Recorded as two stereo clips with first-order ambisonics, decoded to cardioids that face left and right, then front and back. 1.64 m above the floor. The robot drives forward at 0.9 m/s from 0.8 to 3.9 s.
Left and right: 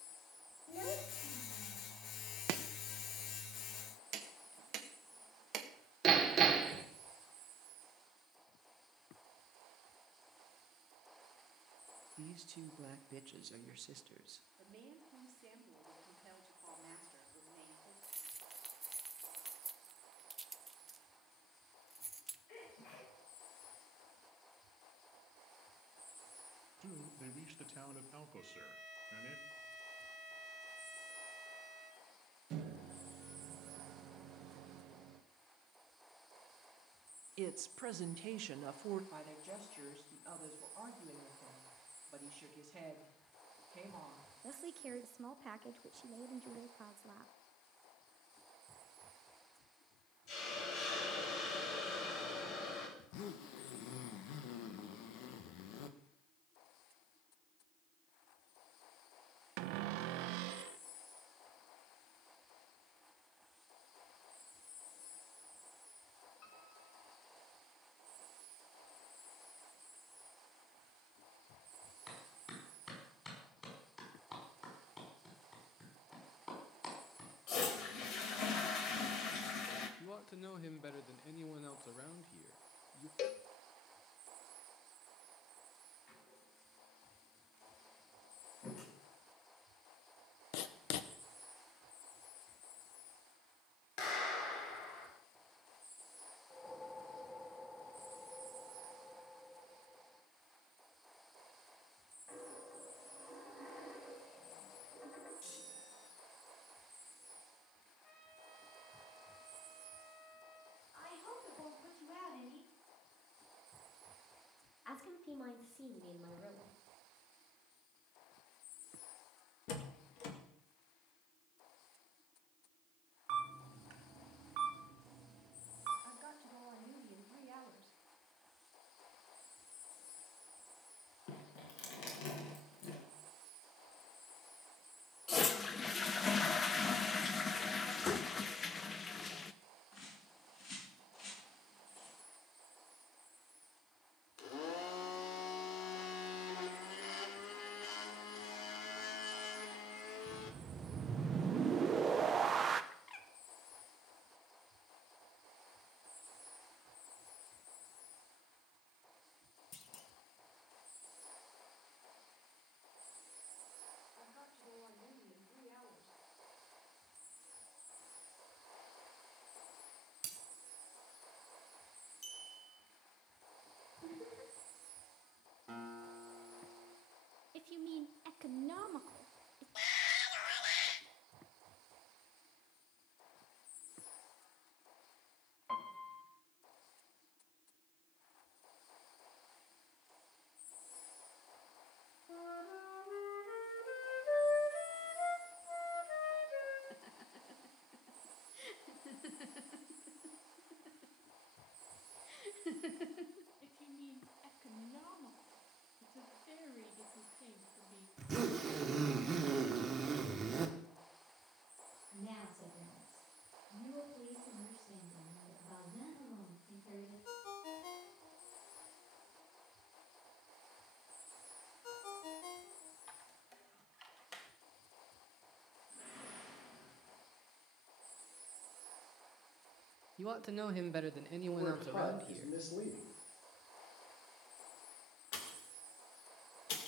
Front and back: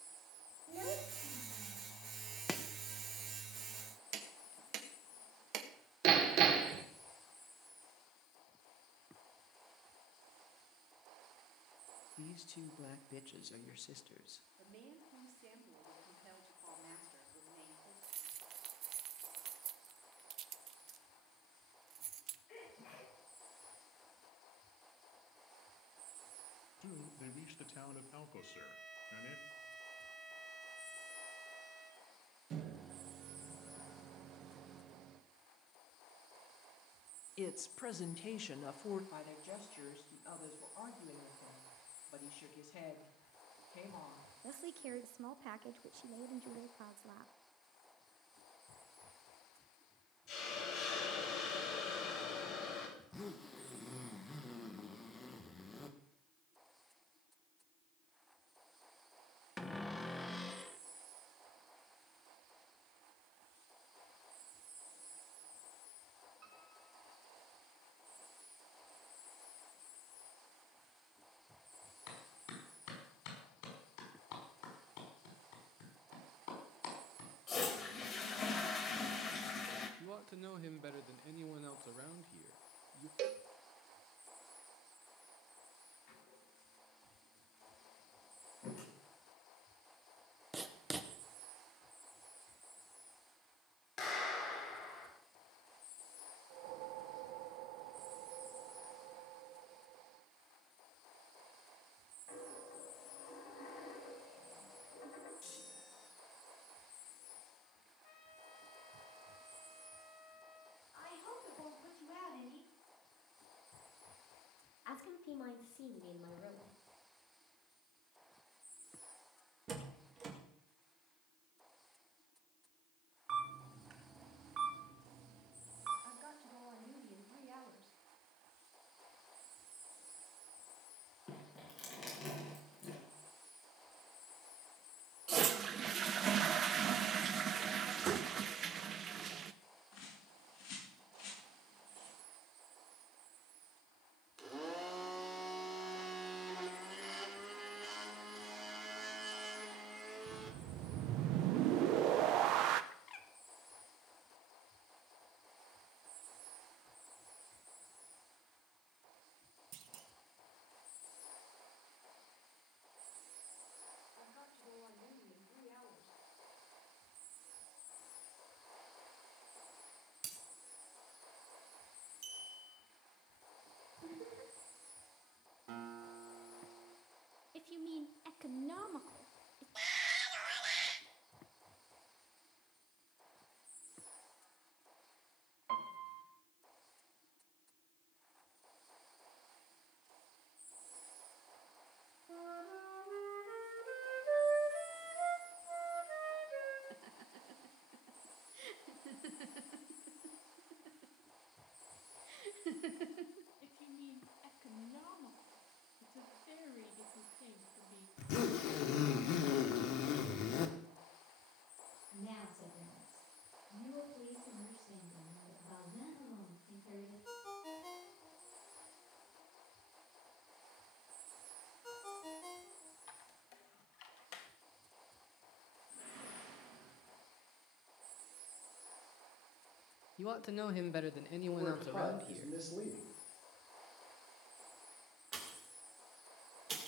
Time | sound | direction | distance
0.7 | a child speaking | 140° left | 3 m
2.5 | chopping | 85° right | 1.0 m
6.0 | hammering | 155° right | 2 m
12.2 | a man speaking | 40° right | 0.9 m
14.6 | a woman speaking | 145° right | 3 m
18.0 | keys jangling | 165° right | 0.6 m
22.5 | a sneeze | 55° left | 6.5 m
26.8 | a man speaking | 20° right | 1.3 m
28.4 | a violin | 135° left | 1.7 m
32.5 | a microwave | 130° right | 1.1 m
37.4 | a woman speaking | 60° right | 0.7 m
39.1 | a woman speaking | 10° right | 1.8 m
44.4 | a woman speaking | 160° right | 0.7 m
50.3 | a hiss | 45° left | 4 m
53.0 | a zipper | 80° left | 1.3 m
59.6 | a cupboard door | 85° right | 0.8 m
66.4 | a piano | 130° left | 4.5 m
72.1 | a clap | 10° left | 5.5 m
77.5 | a toilet flushing | 60° left | 2 m
80.0 | a man speaking | 150° left | 0.7 m
83.2 | a cowbell | 140° left | 0.7 m
86.1 | a door slam | 35° left | 10 m
90.5 | writing | 100° left | 1.0 m
94.0 | a clap | 65° left | 5 m
96.5 | a whoosh | 175° left | 0.5 m
102.3 | a dropped coin | 5° left | 4 m
105.4 | a chime | 50° left | 3.5 m
108.0 | a trumpet | 35° left | 4.5 m
110.9 | a woman speaking | 40° left | 10 m
114.8 | a woman speaking | 20° left | 4 m
119.7 | a door slam | 115° left | 2 m
123.3 | a camera shutter | 125° right | 3 m
126.0 | a woman speaking | 115° right | 2.5 m
131.3 | dripping | 75° left | 5 m
135.3 | a toilet flushing | 145° left | 0.7 m
139.9 | a bird | 35° left | 6.5 m
144.4 | a blender | 100° left | 1.9 m
150.3 | a whoosh | 155° right | 0.8 m
152.9 | a bird | 35° left | 1.1 m
159.7 | a clunk | 155° left | 1.1 m
164.2 | a woman speaking | 35° left | 6 m
170.2 | breaking glass | 125° right | 3 m
172.2 | a clink | 165° left | 3 m
174.0 | laughter | 175° right | 3.5 m
175.7 | a guitar | 170° right | 3 m
177.5 | a woman speaking | 105° right | 0.7 m
179.8 | a shout | 105° left | 1.0 m
185.7 | a piano | 175° left | 2.5 m
192.3 | a flute | 125° left | 2.5 m
196.9 | laughter | 165° left | 1.5 m
203.6 | a woman speaking | 20° left | 2.5 m
208.2 | a zipper | 20° right | 1.7 m
212.1 | a woman speaking | 15° left | 7.5 m
217.2 | a ringtone | 85° left | 0.8 m
223.1 | a squeak | 10° left | 1.6 m
225.9 | a whoosh | 160° left | 3 m
230.2 | a man speaking | 30° right | 0.9 m
231.5 | a man speaking | 90° left | 4.5 m
235.3 | a pop | 110° left | 2.5 m